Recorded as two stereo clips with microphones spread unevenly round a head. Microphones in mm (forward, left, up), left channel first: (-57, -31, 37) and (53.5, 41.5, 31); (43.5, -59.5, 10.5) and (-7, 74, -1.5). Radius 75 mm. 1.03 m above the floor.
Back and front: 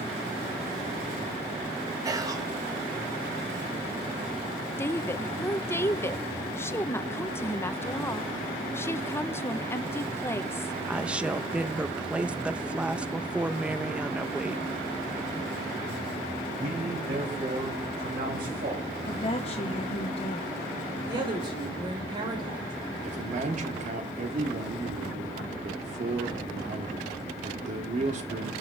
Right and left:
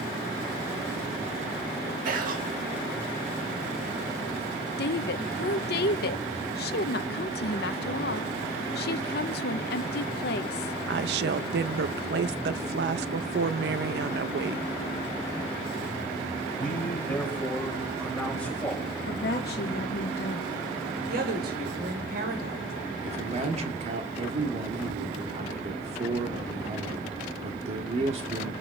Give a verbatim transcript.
David, poor David. She had not come to him after all. She had come to an empty place. I shall bid her place the flask before Marianne away. We therefore pronounce fault. But that she had moved out. The others were in paradise. If a man shall count every one in the four of an hour, the real spirit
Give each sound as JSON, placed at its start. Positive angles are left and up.
{"t": 2.0, "sound": "whispering", "azimuth_deg": 95, "distance_m": 1.5}
{"t": 4.8, "sound": "a woman speaking", "azimuth_deg": -75, "distance_m": 0.7}
{"t": 10.9, "sound": "a woman speaking", "azimuth_deg": 115, "distance_m": 0.6}
{"t": 16.6, "sound": "a man speaking", "azimuth_deg": 10, "distance_m": 5.5}
{"t": 19.1, "sound": "a woman speaking", "azimuth_deg": -100, "distance_m": 1.0}
{"t": 21.1, "sound": "a woman speaking", "azimuth_deg": 90, "distance_m": 3.5}
{"t": 23.0, "sound": "a man speaking", "azimuth_deg": 65, "distance_m": 2.5}